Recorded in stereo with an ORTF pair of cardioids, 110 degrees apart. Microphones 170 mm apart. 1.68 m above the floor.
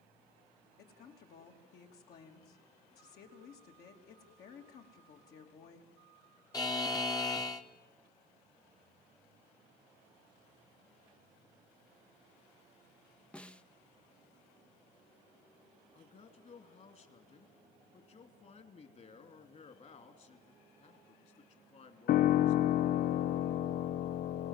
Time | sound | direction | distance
0.8 | a woman speaking | 70° left | 3 m
6.5 | a buzzer | 25° left | 1.2 m
13.3 | a snare drum | 5° left | 0.6 m
15.9 | a man speaking | 40° left | 3 m
22.1 | a piano | 65° left | 0.6 m